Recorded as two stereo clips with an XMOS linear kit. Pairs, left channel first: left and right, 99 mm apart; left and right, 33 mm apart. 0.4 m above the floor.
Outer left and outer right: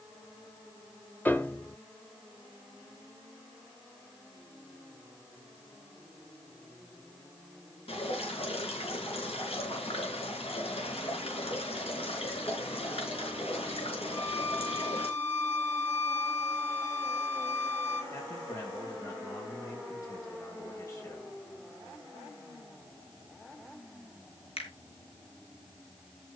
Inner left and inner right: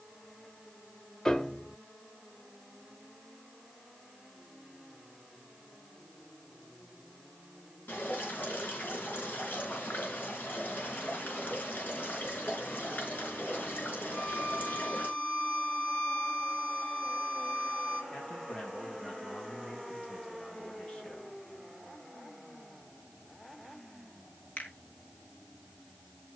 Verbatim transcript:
Bramble would not long remain contented on board his ship.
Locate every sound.
1.2 s a piano: 15° left (ahead or behind), 0.8 m
7.9 s dripping: 80° left, 4 m
14.1 s a violin: 30° left (ahead or behind), 9.5 m
18.1 s a man speaking: 30° left (ahead or behind), 6.5 m
24.6 s a finger snap: 75° left (ahead or behind), 2.5 m